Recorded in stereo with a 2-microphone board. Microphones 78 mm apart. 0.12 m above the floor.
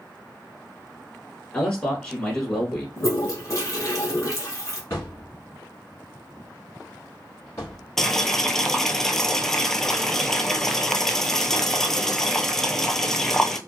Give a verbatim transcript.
Alice thought she might as well wait.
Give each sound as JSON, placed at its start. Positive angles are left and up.
{"t": 1.5, "sound": "a man speaking", "side_deg": 15, "distance_m": 2.5}
{"t": 3.0, "sound": "a toilet flushing", "side_deg": 40, "distance_m": 2.5}
{"t": 4.9, "sound": "a thud", "side_deg": 35, "distance_m": 3.0}
{"t": 8.0, "sound": "boiling", "side_deg": 5, "distance_m": 0.5}